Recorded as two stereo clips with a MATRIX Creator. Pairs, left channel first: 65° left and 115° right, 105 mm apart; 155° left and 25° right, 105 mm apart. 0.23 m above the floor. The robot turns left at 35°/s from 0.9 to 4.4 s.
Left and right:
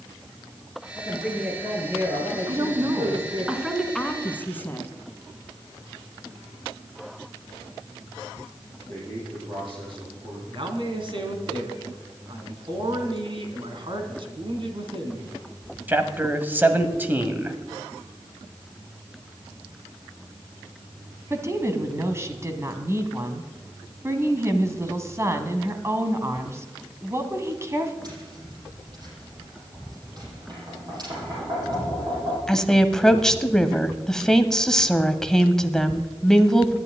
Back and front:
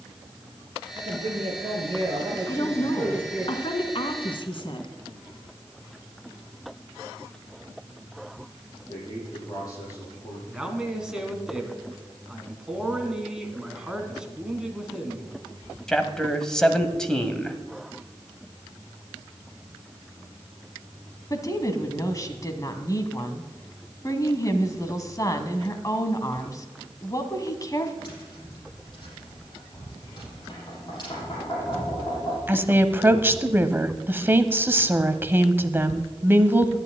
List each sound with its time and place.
1.0 s a man speaking: 15° right, 4.5 m; by 3.5 s 100° right, 4.5 m
2.5 s a woman speaking: 155° right, 2.0 m; by 4.9 s 135° left, 2.0 m
8.9 s a man speaking: 145° right, 9 m
10.5 s a man speaking: 105° right, 2.5 m
15.9 s a man speaking: 130° right, 1.3 m
21.3 s a woman speaking: 160° right, 1.9 m
28.0 s tapping: 160° right, 7.5 m
32.5 s a woman speaking: 10° right, 0.9 m